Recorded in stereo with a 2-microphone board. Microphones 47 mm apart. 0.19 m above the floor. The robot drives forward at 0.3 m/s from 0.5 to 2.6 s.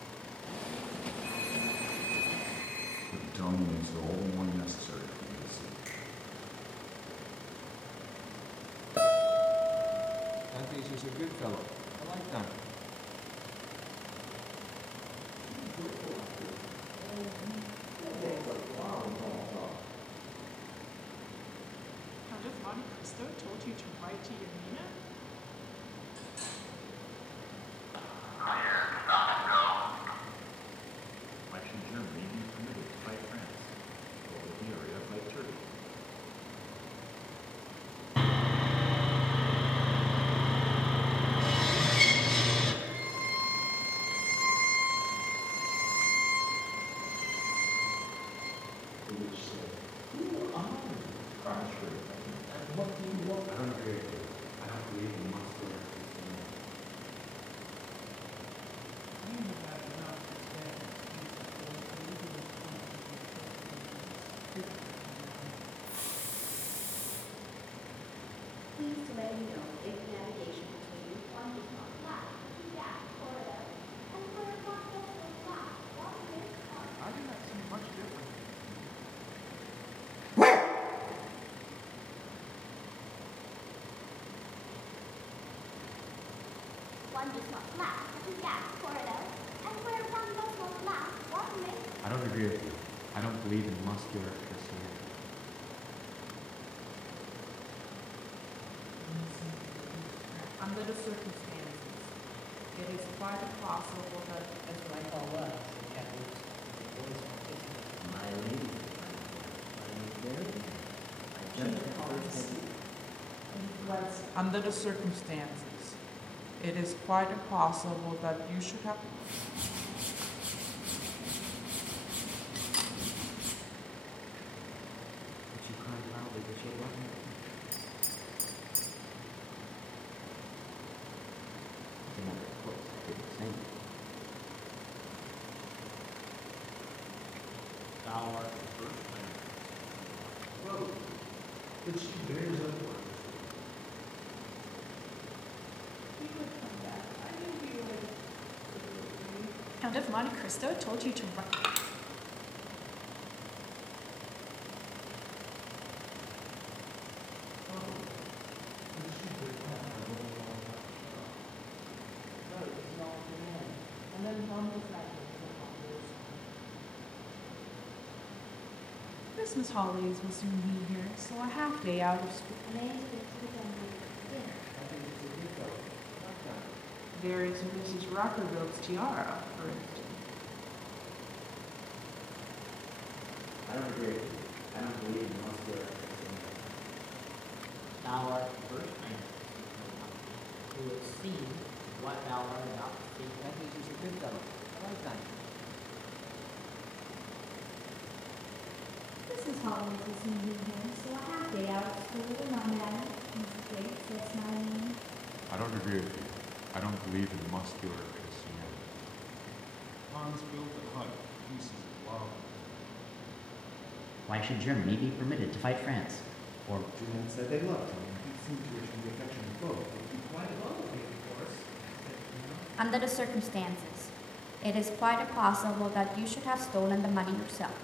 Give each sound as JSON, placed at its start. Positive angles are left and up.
{"t": 1.2, "sound": "a phone ringing", "side_deg": 60, "distance_m": 6.0}
{"t": 3.1, "sound": "a man speaking", "side_deg": 35, "distance_m": 1.8}
{"t": 5.8, "sound": "a finger snap", "side_deg": 15, "distance_m": 5.5}
{"t": 9.0, "sound": "a guitar", "side_deg": -45, "distance_m": 1.8}
{"t": 10.5, "sound": "a man speaking", "side_deg": 5, "distance_m": 1.1}
{"t": 15.4, "sound": "a man speaking", "side_deg": 70, "distance_m": 6.0}
{"t": 18.2, "sound": "a man speaking", "side_deg": 70, "distance_m": 4.0}
{"t": 22.3, "sound": "a woman speaking", "side_deg": 5, "distance_m": 1.5}
{"t": 26.1, "sound": "cutlery clinking", "side_deg": 15, "distance_m": 5.5}
{"t": 27.9, "sound": "a man speaking", "side_deg": 65, "distance_m": 2.5}
{"t": 31.5, "sound": "a man speaking", "side_deg": 35, "distance_m": 1.9}
{"t": 38.2, "sound": "sawing", "side_deg": 10, "distance_m": 1.3}
{"t": 42.9, "sound": "a violin", "side_deg": -40, "distance_m": 4.0}
{"t": 49.1, "sound": "a man speaking", "side_deg": 30, "distance_m": 6.5}
{"t": 53.5, "sound": "a man speaking", "side_deg": 45, "distance_m": 2.0}
{"t": 59.2, "sound": "a woman speaking", "side_deg": -45, "distance_m": 1.8}
{"t": 65.8, "sound": "a hiss", "side_deg": 50, "distance_m": 5.0}
{"t": 68.8, "sound": "a woman speaking", "side_deg": -20, "distance_m": 3.0}
{"t": 71.3, "sound": "a woman speaking", "side_deg": 45, "distance_m": 6.0}
{"t": 77.0, "sound": "a man speaking", "side_deg": -30, "distance_m": 1.2}
{"t": 80.4, "sound": "a dog barking", "side_deg": -15, "distance_m": 1.2}
{"t": 87.1, "sound": "a woman speaking", "side_deg": -40, "distance_m": 1.7}
{"t": 92.0, "sound": "a man speaking", "side_deg": 15, "distance_m": 1.1}
{"t": 99.0, "sound": "a woman speaking", "side_deg": -60, "distance_m": 3.5}
{"t": 100.6, "sound": "a woman speaking", "side_deg": -50, "distance_m": 2.0}
{"t": 104.7, "sound": "a man speaking", "side_deg": -10, "distance_m": 2.5}
{"t": 108.0, "sound": "a man speaking", "side_deg": 55, "distance_m": 2.5}
{"t": 111.6, "sound": "a woman speaking", "side_deg": 15, "distance_m": 5.5}
{"t": 114.3, "sound": "a woman speaking", "side_deg": -10, "distance_m": 1.0}
{"t": 119.0, "sound": "a whoosh", "side_deg": -30, "distance_m": 2.0}
{"t": 122.5, "sound": "cutlery clinking", "side_deg": -20, "distance_m": 0.7}
{"t": 125.5, "sound": "a man speaking", "side_deg": 45, "distance_m": 1.5}
{"t": 127.7, "sound": "tapping", "side_deg": -40, "distance_m": 2.0}
{"t": 132.1, "sound": "a man speaking", "side_deg": -15, "distance_m": 1.3}
{"t": 138.0, "sound": "a man speaking", "side_deg": 15, "distance_m": 1.5}
{"t": 140.6, "sound": "a man speaking", "side_deg": -20, "distance_m": 4.5}
{"t": 146.2, "sound": "a woman speaking", "side_deg": 50, "distance_m": 5.5}
{"t": 149.8, "sound": "a woman speaking", "side_deg": 5, "distance_m": 1.0}
{"t": 151.5, "sound": "crushing", "side_deg": 0, "distance_m": 1.3}
{"t": 157.7, "sound": "a man speaking", "side_deg": 50, "distance_m": 5.0}
{"t": 159.6, "sound": "a man speaking", "side_deg": -50, "distance_m": 5.0}
{"t": 162.5, "sound": "a woman speaking", "side_deg": 70, "distance_m": 4.0}
{"t": 169.4, "sound": "a woman speaking", "side_deg": 20, "distance_m": 1.0}
{"t": 172.6, "sound": "a woman speaking", "side_deg": 65, "distance_m": 5.5}
{"t": 174.7, "sound": "a man speaking", "side_deg": 55, "distance_m": 4.5}
{"t": 177.2, "sound": "a woman speaking", "side_deg": -30, "distance_m": 1.5}
{"t": 183.7, "sound": "a man speaking", "side_deg": 70, "distance_m": 3.0}
{"t": 188.0, "sound": "a man speaking", "side_deg": -40, "distance_m": 1.7}
{"t": 193.4, "sound": "a man speaking", "side_deg": 5, "distance_m": 1.0}
{"t": 199.3, "sound": "a woman speaking", "side_deg": -30, "distance_m": 4.0}
{"t": 205.5, "sound": "a man speaking", "side_deg": 20, "distance_m": 1.1}
{"t": 210.1, "sound": "a man speaking", "side_deg": -15, "distance_m": 1.7}
{"t": 214.3, "sound": "a man speaking", "side_deg": 20, "distance_m": 1.0}
{"t": 217.0, "sound": "a man speaking", "side_deg": 25, "distance_m": 3.5}
{"t": 220.3, "sound": "a man speaking", "side_deg": 55, "distance_m": 5.0}
{"t": 222.8, "sound": "a woman speaking", "side_deg": 10, "distance_m": 1.0}